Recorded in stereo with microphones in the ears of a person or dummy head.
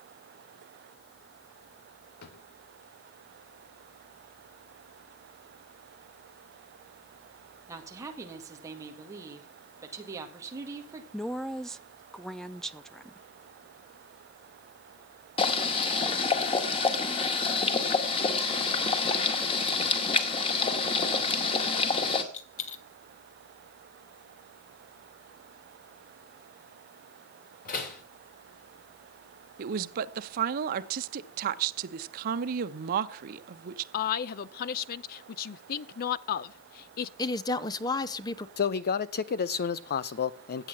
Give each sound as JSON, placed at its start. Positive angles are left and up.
{"t": 2.2, "sound": "a drawer", "side_deg": 60, "distance_m": 1.1}
{"t": 7.7, "sound": "a woman speaking", "side_deg": -10, "distance_m": 2.0}
{"t": 11.1, "sound": "a woman speaking", "side_deg": 5, "distance_m": 0.6}
{"t": 15.4, "sound": "boiling", "side_deg": 25, "distance_m": 1.8}
{"t": 22.3, "sound": "a dropped coin", "side_deg": 35, "distance_m": 1.2}
{"t": 27.6, "sound": "a door slam", "side_deg": 40, "distance_m": 3.0}
{"t": 29.6, "sound": "a woman speaking", "side_deg": -55, "distance_m": 1.0}
{"t": 33.9, "sound": "a woman speaking", "side_deg": 45, "distance_m": 0.6}
{"t": 37.2, "sound": "a woman speaking", "side_deg": 15, "distance_m": 0.8}
{"t": 38.6, "sound": "a man speaking", "side_deg": 55, "distance_m": 0.7}